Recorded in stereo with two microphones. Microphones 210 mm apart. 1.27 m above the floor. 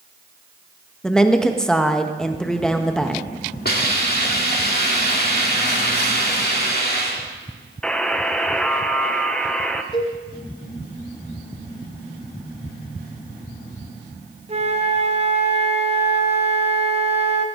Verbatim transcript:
The mendicant sighed and threw down the bag.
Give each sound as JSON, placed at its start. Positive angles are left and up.
{"t": 1.0, "sound": "a woman speaking", "side_deg": 5, "distance_m": 1.1}
{"t": 3.6, "sound": "a hiss", "side_deg": 55, "distance_m": 2.0}
{"t": 7.8, "sound": "a buzzer", "side_deg": 5, "distance_m": 1.0}
{"t": 9.9, "sound": "a cowbell", "side_deg": 20, "distance_m": 1.3}
{"t": 14.5, "sound": "a flute", "side_deg": -30, "distance_m": 1.2}